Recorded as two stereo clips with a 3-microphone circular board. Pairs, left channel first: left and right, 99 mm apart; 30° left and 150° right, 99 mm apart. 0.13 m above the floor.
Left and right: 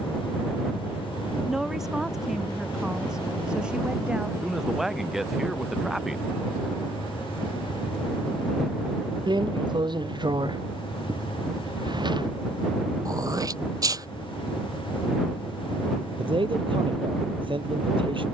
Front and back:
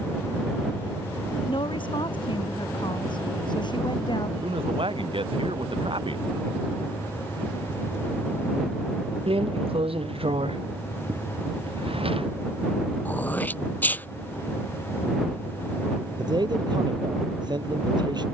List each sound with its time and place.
1.5 s a woman speaking: 5° right; by 4.3 s 10° right
4.4 s a man speaking: straight behind
9.3 s a drawer: 130° right
13.1 s throat clearing: 45° right
16.2 s a man speaking: 115° right